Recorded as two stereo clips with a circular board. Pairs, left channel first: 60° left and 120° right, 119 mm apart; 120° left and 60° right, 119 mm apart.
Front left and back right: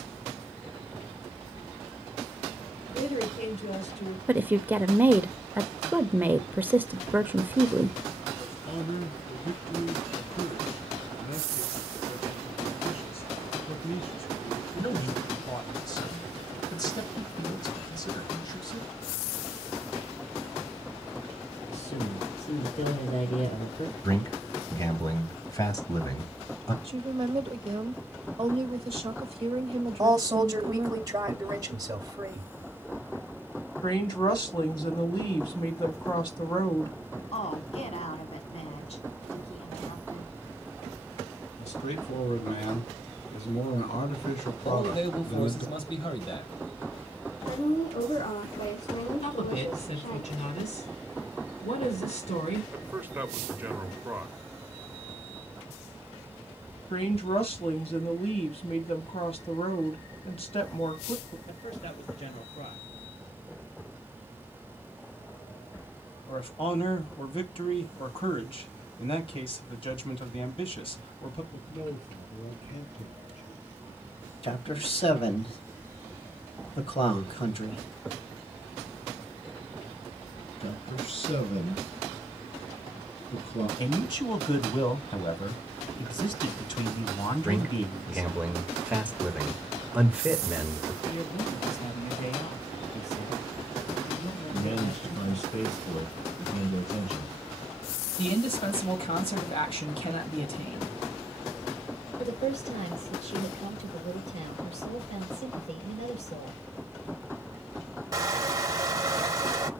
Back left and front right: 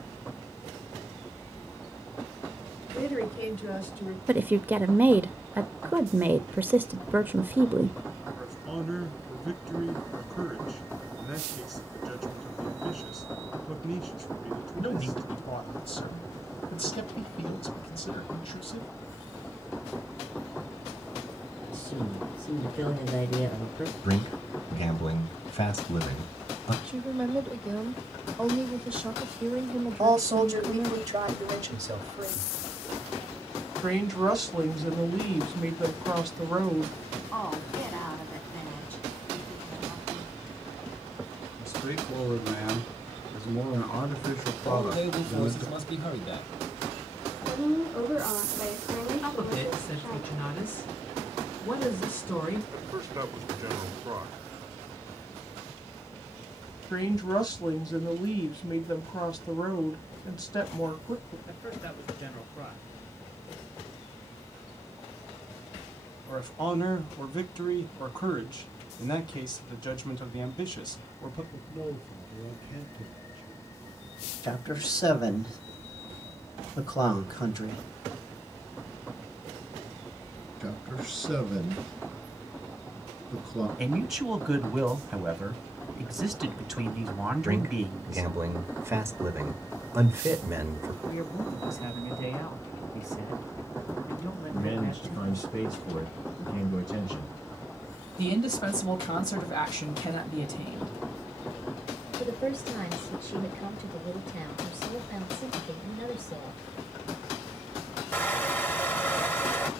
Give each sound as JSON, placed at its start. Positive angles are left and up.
{"t": 2.9, "sound": "a woman speaking", "azimuth_deg": 45, "distance_m": 6.0}
{"t": 4.3, "sound": "a woman speaking", "azimuth_deg": -95, "distance_m": 0.8}
{"t": 8.3, "sound": "a man speaking", "azimuth_deg": 35, "distance_m": 4.0}
{"t": 14.8, "sound": "a man speaking", "azimuth_deg": 105, "distance_m": 1.8}
{"t": 21.7, "sound": "a man speaking", "azimuth_deg": 45, "distance_m": 4.5}
{"t": 24.0, "sound": "a man speaking", "azimuth_deg": 115, "distance_m": 1.6}
{"t": 26.8, "sound": "a woman speaking", "azimuth_deg": -145, "distance_m": 1.1}
{"t": 30.0, "sound": "a man speaking", "azimuth_deg": -90, "distance_m": 1.5}
{"t": 33.8, "sound": "a woman speaking", "azimuth_deg": 25, "distance_m": 2.0}
{"t": 37.3, "sound": "a woman speaking", "azimuth_deg": 45, "distance_m": 3.0}
{"t": 41.6, "sound": "a man speaking", "azimuth_deg": 60, "distance_m": 4.0}
{"t": 44.6, "sound": "a man speaking", "azimuth_deg": 95, "distance_m": 1.9}
{"t": 47.5, "sound": "a woman speaking", "azimuth_deg": 40, "distance_m": 2.5}
{"t": 49.2, "sound": "a woman speaking", "azimuth_deg": 45, "distance_m": 4.5}
{"t": 52.7, "sound": "a man speaking", "azimuth_deg": -65, "distance_m": 1.5}
{"t": 56.9, "sound": "a woman speaking", "azimuth_deg": 70, "distance_m": 2.5}
{"t": 61.5, "sound": "a man speaking", "azimuth_deg": 60, "distance_m": 4.0}
{"t": 66.3, "sound": "a man speaking", "azimuth_deg": 80, "distance_m": 2.5}
{"t": 71.5, "sound": "a man speaking", "azimuth_deg": 65, "distance_m": 5.0}
{"t": 74.4, "sound": "a man speaking", "azimuth_deg": 70, "distance_m": 1.9}
{"t": 80.6, "sound": "a man speaking", "azimuth_deg": 35, "distance_m": 4.0}
{"t": 83.8, "sound": "a man speaking", "azimuth_deg": 25, "distance_m": 2.5}
{"t": 87.4, "sound": "a man speaking", "azimuth_deg": -65, "distance_m": 1.2}
{"t": 91.0, "sound": "a man speaking", "azimuth_deg": 60, "distance_m": 2.5}
{"t": 94.5, "sound": "a man speaking", "azimuth_deg": 65, "distance_m": 4.0}
{"t": 98.2, "sound": "a man speaking", "azimuth_deg": 75, "distance_m": 2.0}
{"t": 102.2, "sound": "a woman speaking", "azimuth_deg": 50, "distance_m": 5.5}
{"t": 108.1, "sound": "crushing", "azimuth_deg": -170, "distance_m": 0.9}